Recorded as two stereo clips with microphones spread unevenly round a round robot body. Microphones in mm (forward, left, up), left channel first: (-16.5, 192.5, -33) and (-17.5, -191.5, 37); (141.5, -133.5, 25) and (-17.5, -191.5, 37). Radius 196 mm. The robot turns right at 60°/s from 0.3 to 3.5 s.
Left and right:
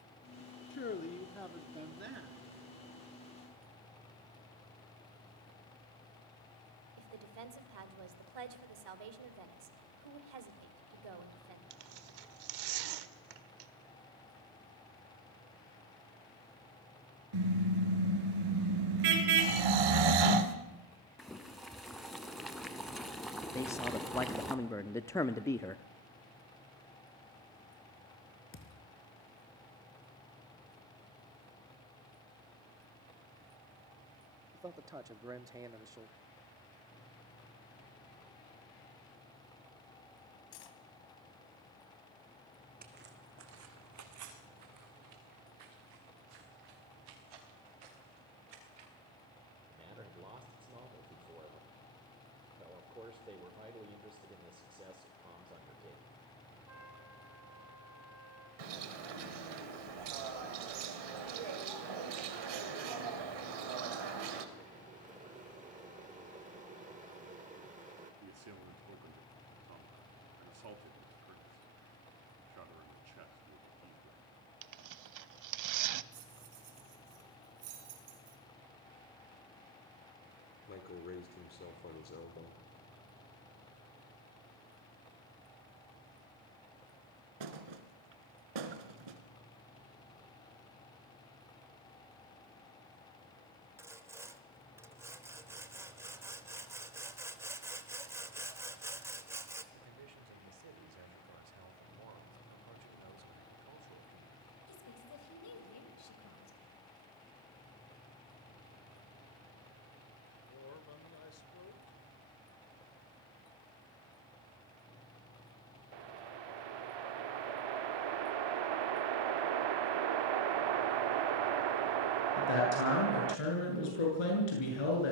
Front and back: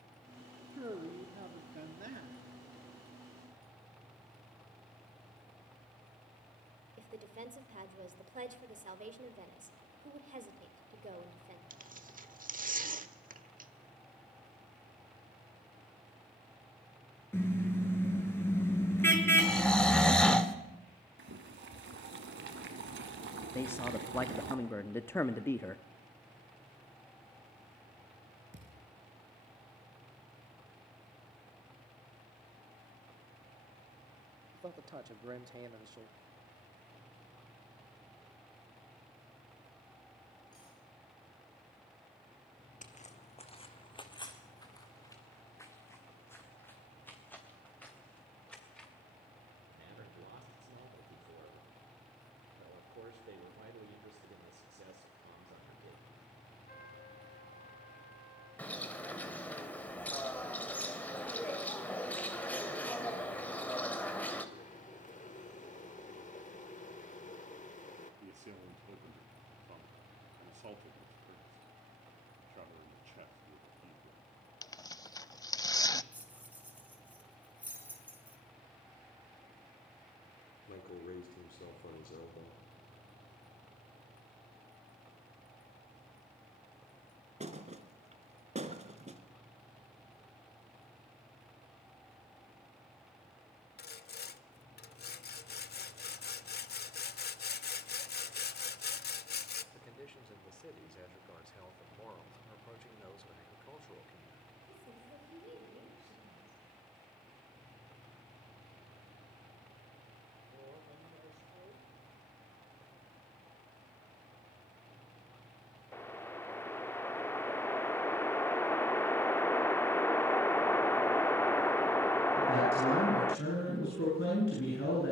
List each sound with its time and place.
0.7 s a man speaking: 125° left, 1.2 m; by 2.4 s 140° right, 1.2 m
7.0 s a woman speaking: 120° right, 2.5 m
11.7 s tearing paper: 120° right, 1.5 m
17.3 s a car horn: 55° right, 5.5 m
19.4 s snoring: 65° right, 2 m
21.2 s boiling: straight behind, 1.5 m
23.6 s a man speaking: 55° left, 0.6 m
28.5 s a thud: 150° left, 2.5 m
34.5 s a man speaking: 175° left, 0.6 m
40.5 s cutlery clinking: 100° left, 2 m
42.8 s footsteps: 25° right, 2 m; by 48.9 s 65° right, 7.5 m
49.7 s a man speaking: 170° right, 1.7 m
56.7 s a trumpet: 5° right, 8 m
58.6 s a bird: 60° right, 3 m
64.5 s boiling: 15° right, 2 m
68.2 s a man speaking: 135° right, 1.4 m
74.6 s tearing paper: 55° right, 0.7 m
76.1 s keys jangling: 80° right, 5.5 m
80.7 s a man speaking: 35° left, 1.7 m
87.4 s a thud: 110° right, 2.5 m
93.8 s sawing: 5° right, 0.9 m
99.7 s a man speaking: 65° right, 2.5 m
104.7 s a woman speaking: 130° left, 3 m
110.5 s a man speaking: 135° left, 1.8 m
115.9 s a whoosh: 60° right, 0.7 m
122.4 s a man speaking: 75° left, 7 m